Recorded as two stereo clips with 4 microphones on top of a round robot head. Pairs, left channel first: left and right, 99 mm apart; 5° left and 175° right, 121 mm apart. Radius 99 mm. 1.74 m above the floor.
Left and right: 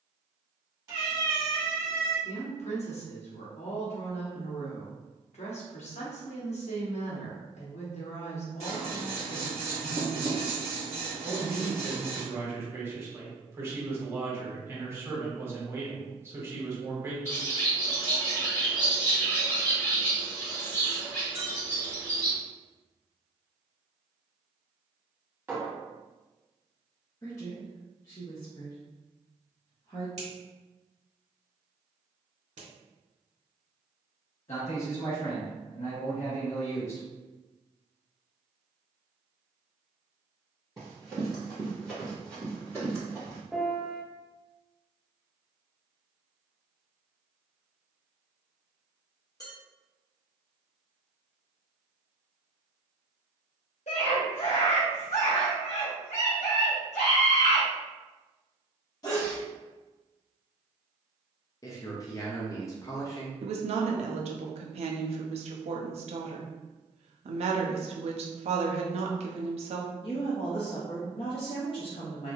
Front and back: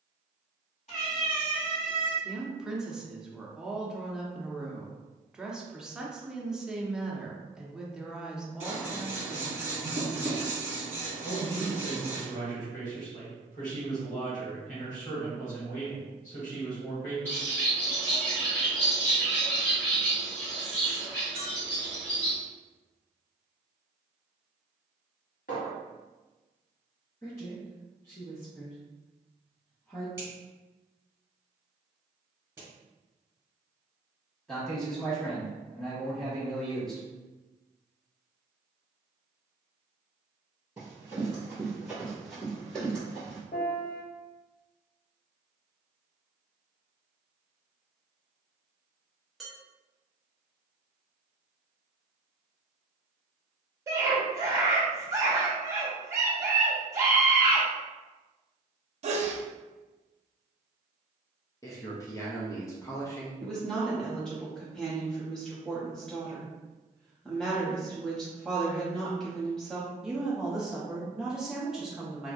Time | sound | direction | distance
0.9 | a cat meowing | 40° right | 1.4 m
2.2 | a woman speaking | 100° left | 0.8 m
8.6 | scissors | 120° right | 1.1 m
11.2 | a man speaking | 25° right | 1.5 m
17.2 | a bird | 60° left | 1.2 m
21.3 | a clink | 65° right | 1.4 m
25.5 | a clink | 25° right | 1.1 m
27.2 | a woman speaking | 55° left | 0.7 m
30.2 | a finger snap | 100° right | 1.8 m
34.5 | a man speaking | 90° left | 1.2 m
40.8 | running footsteps | 125° right | 1.9 m
43.5 | a piano | straight ahead | 0.7 m
49.4 | dishes clattering | 100° left | 0.7 m
53.9 | a scream | 120° left | 1.1 m
59.0 | a sneeze | 155° left | 0.7 m
61.6 | a man speaking | 55° left | 0.5 m
63.4 | a woman speaking | 80° right | 0.5 m
70.0 | a woman speaking | 105° left | 0.6 m